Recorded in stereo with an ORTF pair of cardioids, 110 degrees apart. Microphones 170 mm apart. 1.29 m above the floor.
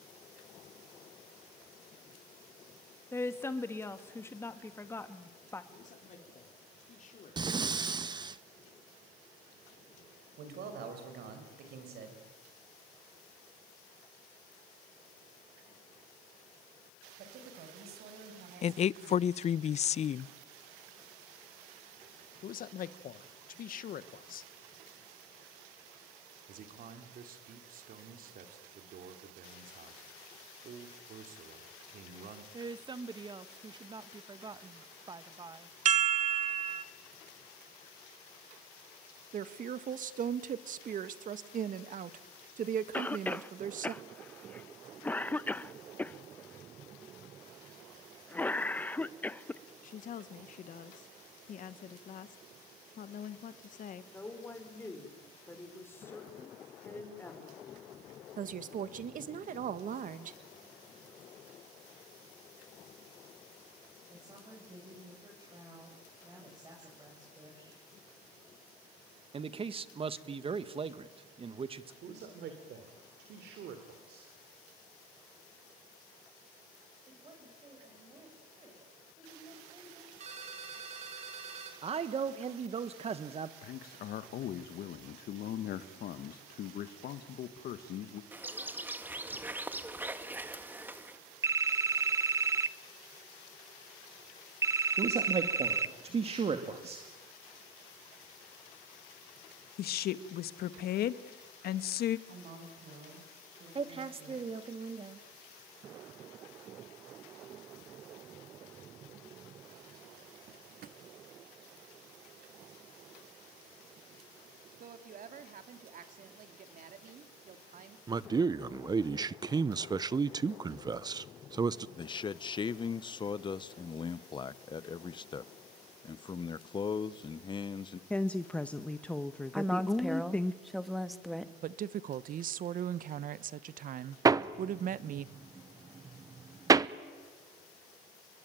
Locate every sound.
3.1 s a woman speaking: 15° left, 2.5 m
5.7 s a man speaking: 45° left, 4.5 m
7.4 s breathing: 25° right, 1.1 m
10.3 s a man speaking: 65° right, 6 m
17.2 s a woman speaking: 65° right, 6.5 m
18.6 s a woman speaking: 40° left, 0.5 m
22.4 s a man speaking: 55° left, 1.4 m
26.5 s a man speaking: 55° right, 3.5 m
32.5 s a woman speaking: 25° right, 1.4 m
35.9 s a chime: 45° right, 1.0 m
39.3 s a woman speaking: 50° right, 1.6 m
42.9 s a cough: 10° left, 1.0 m
49.8 s a woman speaking: 50° left, 1.2 m
54.1 s a woman speaking: 15° left, 5 m
58.4 s a woman speaking: 50° right, 1.9 m
64.1 s a woman speaking: 15° right, 8.5 m
69.3 s a man speaking: 35° right, 1.6 m
72.0 s a man speaking: 70° right, 3.5 m
77.1 s a woman speaking: 25° right, 6 m
80.2 s a ringtone: 40° right, 6 m
81.8 s a man speaking: 35° right, 1.1 m
83.6 s a man speaking: 60° left, 1.3 m
88.3 s a bird: 10° right, 1.7 m
91.4 s a phone ringing: 15° right, 0.7 m
95.0 s a man speaking: 35° right, 2.5 m
99.8 s a woman speaking: 65° left, 1.3 m
102.3 s a woman speaking: 55° right, 9 m
103.8 s a woman speaking: 30° right, 2 m
110.5 s a drawer: 60° right, 1.4 m
114.8 s a woman speaking: 50° right, 3 m
118.1 s a man speaking: 25° right, 0.7 m
122.0 s a man speaking: 30° left, 0.8 m
128.1 s a woman speaking: 10° left, 1.0 m
129.5 s a woman speaking: straight ahead, 1.7 m
131.6 s a woman speaking: 50° right, 0.9 m
134.2 s hammering: 20° right, 0.8 m